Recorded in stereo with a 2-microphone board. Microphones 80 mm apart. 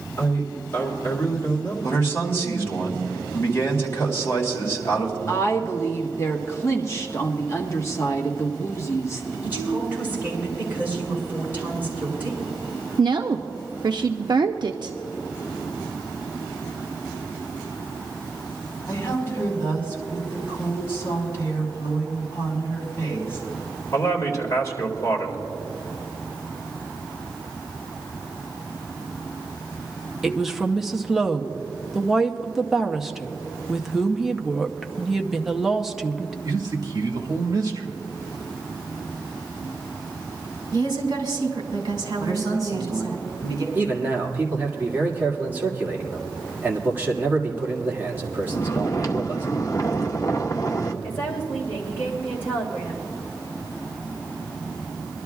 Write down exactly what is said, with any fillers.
I, I, I really don't know. But her son seized one and began to cut slices out of... I believe they're clinched on the underside of the woozies. Did you hope to escape it because you were four times guilty? No, for she'd burnt it. I helped her thus with the cold, soft air blowing upon her face. Allow me to ask your pardon. It was from Missus Lowe, the wife of the barrister, with whom he had worked when he had been a law student. It is the key to the whole mystery. He hasn't got a secret like us, how her son seems to. Even now, people have to be very careful in circulating them, and the book should never be put into the hands of persons gone robust. As I was leaving, he gave me a telegram.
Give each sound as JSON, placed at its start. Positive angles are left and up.
{"t": 0.2, "sound": "a man speaking", "side_deg": 35, "distance_m": 2.5}
{"t": 1.8, "sound": "a man speaking", "side_deg": 30, "distance_m": 2.5}
{"t": 5.3, "sound": "a woman speaking", "side_deg": 35, "distance_m": 1.3}
{"t": 9.4, "sound": "a woman speaking", "side_deg": -20, "distance_m": 5.5}
{"t": 13.0, "sound": "a woman speaking", "side_deg": -60, "distance_m": 0.5}
{"t": 18.9, "sound": "a woman speaking", "side_deg": 30, "distance_m": 5.0}
{"t": 23.9, "sound": "a man speaking", "side_deg": 35, "distance_m": 2.0}
{"t": 30.2, "sound": "a woman speaking", "side_deg": -5, "distance_m": 0.8}
{"t": 36.5, "sound": "a man speaking", "side_deg": -45, "distance_m": 1.8}
{"t": 40.7, "sound": "a woman speaking", "side_deg": -60, "distance_m": 2.5}
{"t": 42.2, "sound": "a man speaking", "side_deg": -45, "distance_m": 5.0}
{"t": 43.8, "sound": "a man speaking", "side_deg": -20, "distance_m": 2.0}
{"t": 48.5, "sound": "snoring", "side_deg": 40, "distance_m": 0.8}
{"t": 51.0, "sound": "a woman speaking", "side_deg": 25, "distance_m": 2.5}